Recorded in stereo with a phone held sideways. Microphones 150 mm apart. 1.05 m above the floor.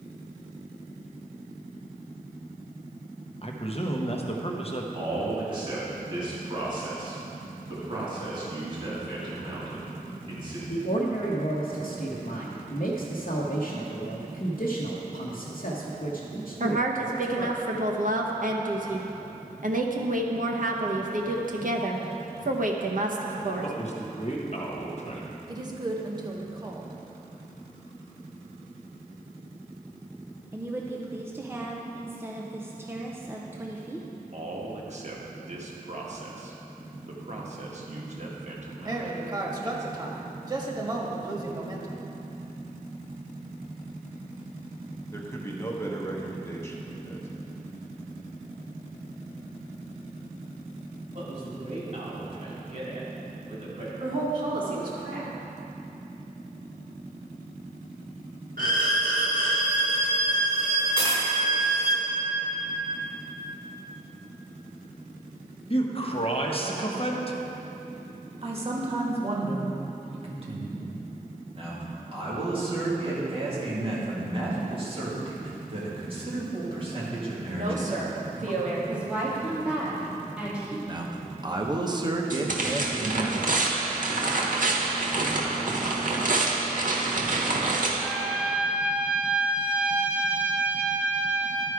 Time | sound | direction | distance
3.4 | a man speaking | 40° left (ahead or behind) | 0.8 m
4.9 | a man speaking | 45° right (ahead or behind) | 2 m
10.7 | a man speaking | 65° left (ahead or behind) | 0.8 m
16.6 | a woman speaking | 65° right (ahead or behind) | 0.9 m
23.6 | a man speaking | 50° left (ahead or behind) | 1.3 m
25.5 | a woman speaking | 30° right (ahead or behind) | 0.9 m
30.5 | a woman speaking | 15° right (ahead or behind) | 0.6 m
34.3 | a man speaking | 50° right (ahead or behind) | 1.3 m
38.9 | a man speaking | 25° right (ahead or behind) | 1.2 m
45.1 | a man speaking | 15° left (ahead or behind) | 1.0 m
51.1 | a man speaking | 55° right (ahead or behind) | 3 m
54.0 | a woman speaking | 60° right (ahead or behind) | 2.5 m
58.6 | a violin | 70° right (ahead or behind) | 1.2 m
61.0 | a dropped coin | 25° left (ahead or behind) | 1.4 m
65.7 | a man speaking | 40° left (ahead or behind) | 0.8 m
68.4 | a man speaking | 40° right (ahead or behind) | 1.5 m
71.5 | a man speaking | 35° right (ahead or behind) | 2 m
77.5 | a woman speaking | 55° right (ahead or behind) | 1.5 m
78.9 | a woman speaking | 10° right (ahead or behind) | 2.5 m
80.9 | a man speaking | 30° right (ahead or behind) | 0.8 m
82.3 | tearing paper | 60° right (ahead or behind) | 1.1 m
88.0 | a trumpet | 5° right (ahead or behind) | 0.5 m